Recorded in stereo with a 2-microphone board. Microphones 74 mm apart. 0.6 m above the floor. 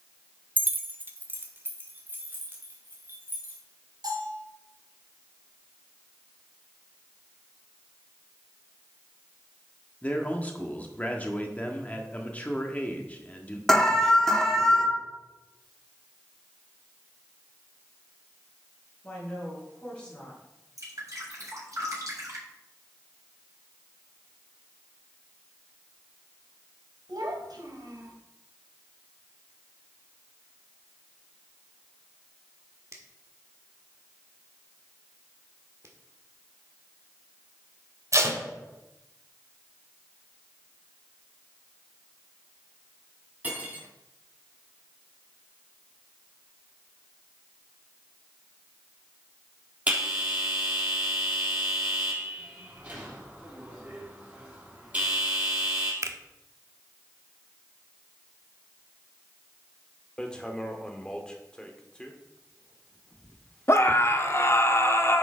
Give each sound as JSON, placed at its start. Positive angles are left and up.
{"t": 0.6, "sound": "keys jangling", "side_deg": -25, "distance_m": 0.6}
{"t": 4.0, "sound": "a bell", "side_deg": -75, "distance_m": 4.5}
{"t": 10.0, "sound": "a man speaking", "side_deg": 20, "distance_m": 1.4}
{"t": 13.7, "sound": "an alarm", "side_deg": 5, "distance_m": 1.4}
{"t": 19.0, "sound": "a woman speaking", "side_deg": 15, "distance_m": 6.0}
{"t": 20.8, "sound": "dripping", "side_deg": -50, "distance_m": 4.5}
{"t": 27.1, "sound": "a child speaking", "side_deg": -75, "distance_m": 2.5}
{"t": 32.9, "sound": "a finger snap", "side_deg": -50, "distance_m": 1.7}
{"t": 38.1, "sound": "tape being pulled", "side_deg": -45, "distance_m": 1.7}
{"t": 43.4, "sound": "cutlery clinking", "side_deg": -25, "distance_m": 3.0}
{"t": 49.9, "sound": "a bell", "side_deg": -25, "distance_m": 3.0}
{"t": 56.0, "sound": "a finger snap", "side_deg": -50, "distance_m": 0.8}
{"t": 60.2, "sound": "hammering", "side_deg": 10, "distance_m": 1.2}
{"t": 63.7, "sound": "a scream", "side_deg": 40, "distance_m": 1.3}